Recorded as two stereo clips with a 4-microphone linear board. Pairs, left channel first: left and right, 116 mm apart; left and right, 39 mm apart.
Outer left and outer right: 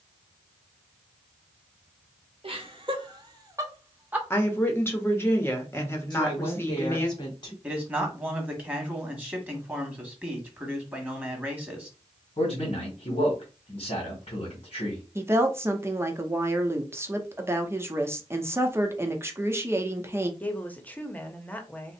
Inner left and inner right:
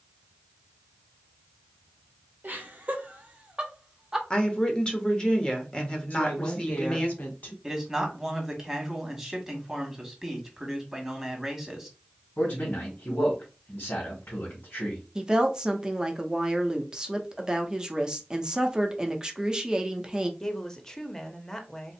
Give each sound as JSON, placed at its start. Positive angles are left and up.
{"t": 2.4, "sound": "laughter", "side_deg": -50, "distance_m": 1.3}
{"t": 4.3, "sound": "a woman speaking", "side_deg": 20, "distance_m": 0.9}
{"t": 6.1, "sound": "a woman speaking", "side_deg": 40, "distance_m": 1.6}
{"t": 7.6, "sound": "a man speaking", "side_deg": -15, "distance_m": 1.6}
{"t": 12.4, "sound": "a man speaking", "side_deg": 60, "distance_m": 2.0}
{"t": 15.2, "sound": "a woman speaking", "side_deg": -20, "distance_m": 0.7}
{"t": 20.4, "sound": "a woman speaking", "side_deg": 15, "distance_m": 0.8}